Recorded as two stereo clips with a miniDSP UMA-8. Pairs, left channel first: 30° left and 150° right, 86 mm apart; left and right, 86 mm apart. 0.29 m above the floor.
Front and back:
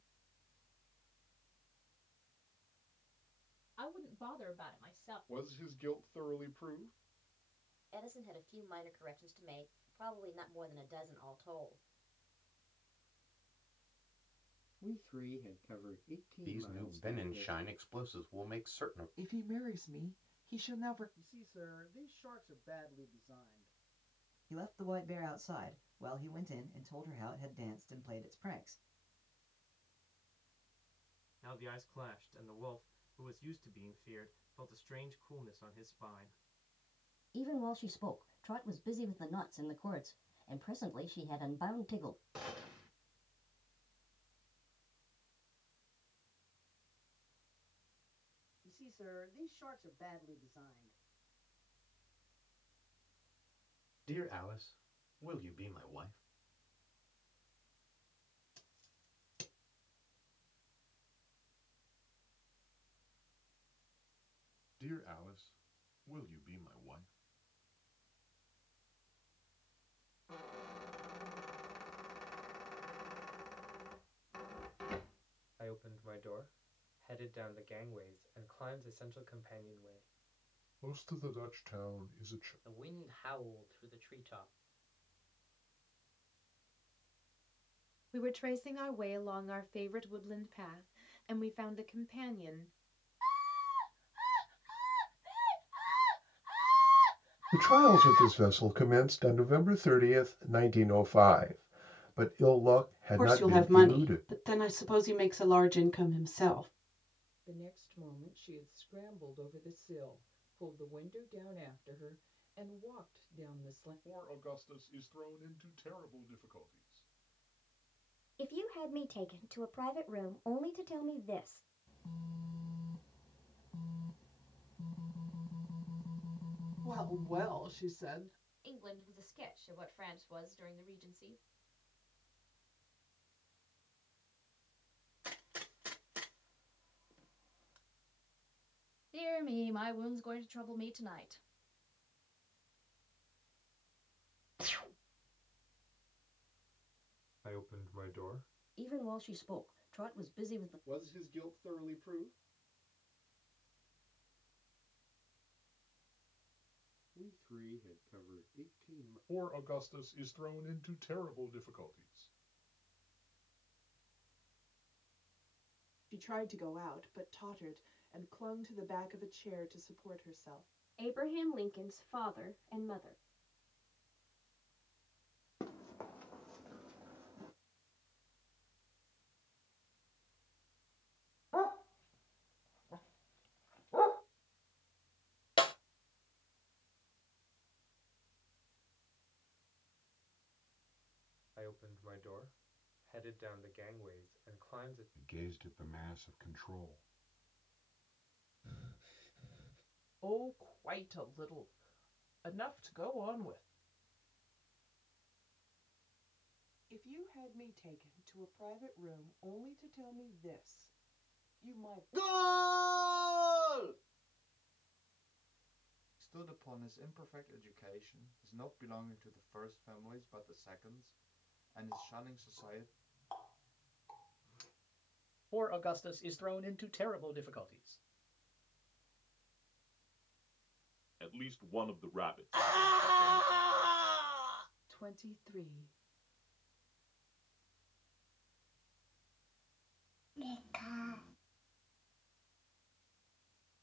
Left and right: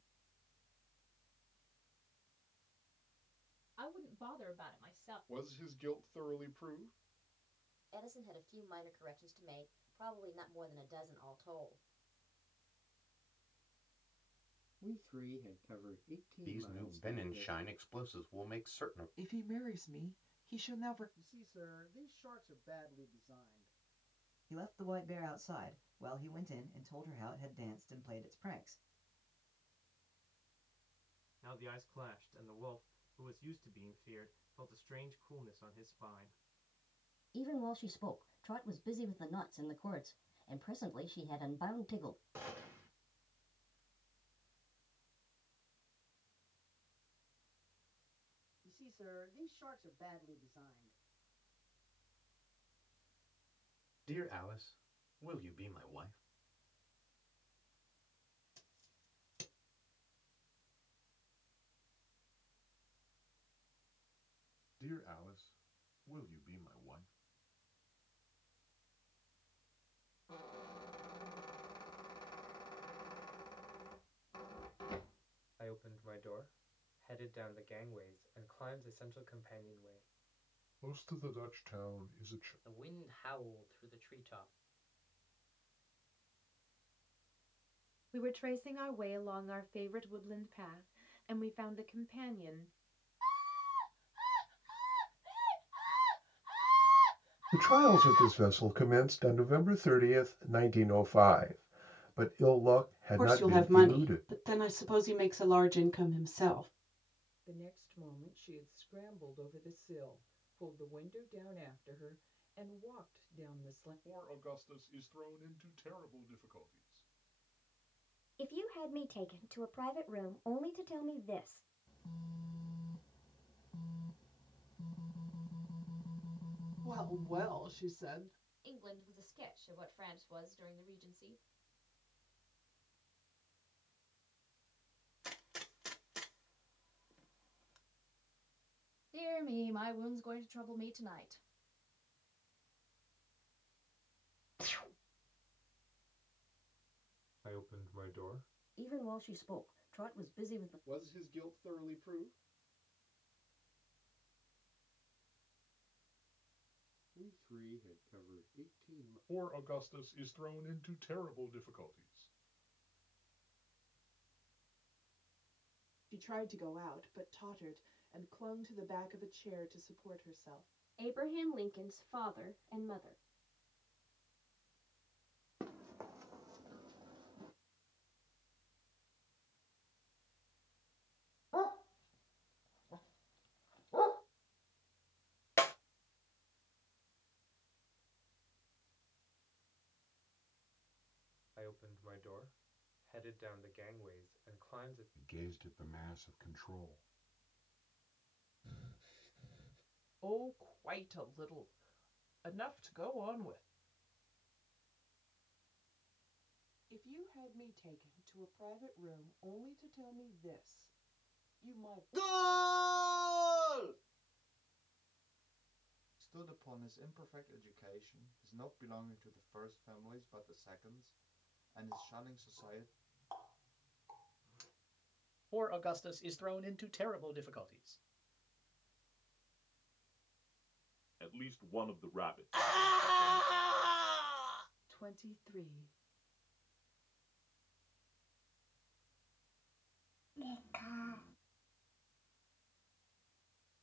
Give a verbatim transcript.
I wouldn't bother about it myself. Was his guilt thoroughly proved? Edison had a few minor corrections to make, probably not more than a dozen all told. We three had covered eighteen These new Ben and Shine explosives will make certain of... If he marries me, he shall never... You see, sir, these sharks are badly designed. He left the white bear outside while he went in and told her how it had danced and played its pranks. Now the eyes clashed, and the wolf, who was used to being feared, felt a strange coolness on his spine. Even while she spoke, Trot was busy with the knots in the cords, and presently she had unbound Tiggle. You see, sir, these sharks are badly designed. Dear Alice, will you be my wife? Dear Alice, will you be my wife? I opened my door, headed down the gangways, and climbed the central companionway. Most of the Dutch town is a ch- The wind howled through the treetop. We were tracing our way along our favorite woodland path, and we found a companion. The trials of this vessel commenced on November thirtieth, nineteen oh five, but ill luck had not been eluded. Of course you'll have money, but then I suppose he makes a large income himself. The next moment she had scrambled over the sill, pulled the window down after her, and walked down the slant. Poor Augustus is thrown into terrible difficulties. If you had me taken to a private room only to tell me this. Well, well, she said. England was a sketch of what France was during the Regency. Dear me, my wound's going to trouble me tonight. I opened my door. Even while she spoke, Trot was busy with the... Was his guilt thoroughly proved? We three had covered eighteen... Poor Augustus is thrown into terrible difficulties. She tried to go out, but tottered and clung to the back of a chair to support herself. Abraham Lincoln's father and mother. I opened my door, headed down the gangways, and climbed it. I gazed at the mass of control. Oh, quite a little. Enough to go on with. If you had me taken to a private room only to tell me this, you might... Goal! Stood upon his imperfect education, his not belonging to the first families but the seconds, and his shunning society. Poor Augustus is thrown into terrible difficulties. At least one of the rabbits. Ah! Twenty-three. Mika.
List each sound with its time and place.
3.8 s a woman speaking: 40° right, 2.5 m; by 5.2 s 25° right, 1.9 m
5.3 s a man speaking: 5° left, 0.9 m
7.9 s a woman speaking: 90° right, 1.2 m
14.8 s a man speaking: 35° right, 2 m
16.4 s a man speaking: 155° left, 1.3 m
19.2 s a woman speaking: 170° left, 1.3 m
21.2 s a man speaking: 85° right, 2 m
24.5 s a man speaking: 115° right, 1.3 m
31.4 s a man speaking: 60° right, 2.5 m
37.3 s a woman speaking: 85° left, 1.6 m
42.4 s a gunshot: 80° right, 1.6 m
48.6 s a man speaking: 65° right, 2.5 m
54.1 s a man speaking: 15° right, 1.4 m
58.6 s scissors: 40° right, 1.9 m
64.8 s a man speaking: 120° left, 1.3 m
70.3 s a squeak: 115° left, 1.0 m
75.6 s a man speaking: 145° left, 1.5 m
80.8 s a man speaking: 130° right, 1.1 m
82.7 s a man speaking: 155° left, 1.2 m
88.1 s a woman speaking: 70° right, 0.9 m
93.2 s a scream: 85° right, 2 m
97.5 s a man speaking: 120° right, 1.2 m
103.2 s a woman speaking: 50° right, 2.5 m
107.5 s a woman speaking: 140° right, 1.1 m
114.0 s a man speaking: 20° right, 1.0 m
118.4 s a woman speaking: 55° left, 1.0 m
121.9 s a phone buzzing: 85° left, 1.7 m
126.8 s a woman speaking: 75° right, 2.5 m
128.6 s a woman speaking: 75° right, 1.7 m
135.2 s a gunshot: 170° right, 0.9 m
139.1 s a woman speaking: 75° right, 1.3 m
144.6 s a gunshot: 145° left, 0.8 m
147.4 s a man speaking: 75° right, 2.5 m
148.8 s a woman speaking: 110° left, 1.3 m
150.9 s a man speaking: 80° right, 2.5 m
157.2 s a man speaking: 80° right, 2 m
159.3 s a man speaking: 40° left, 1.2 m
166.1 s a woman speaking: 65° right, 2 m
171.0 s a woman speaking: 60° right, 2 m
175.6 s running footsteps: 20° right, 0.9 m; by 177.5 s 100° right, 0.7 m
181.5 s a dog barking: 90° left, 0.5 m
185.6 s breaking glass: 30° left, 0.8 m
191.6 s a man speaking: 140° right, 0.9 m
195.2 s a man speaking: 100° left, 1.6 m
198.6 s breathing: 80° right, 1.6 m
200.2 s a woman speaking: 20° right, 1.7 m
206.9 s a woman speaking: 70° right, 2.5 m
212.1 s a shout: straight behind, 1.2 m
216.2 s a man speaking: 75° right, 2.0 m
221.9 s a running tap: 40° right, 1.5 m
225.5 s a man speaking: 10° right, 0.9 m
231.2 s a man speaking: 95° left, 0.9 m
232.5 s a scream: straight behind, 1.2 m
234.9 s a woman speaking: 55° left, 1.1 m
240.4 s a child speaking: 100° left, 0.6 m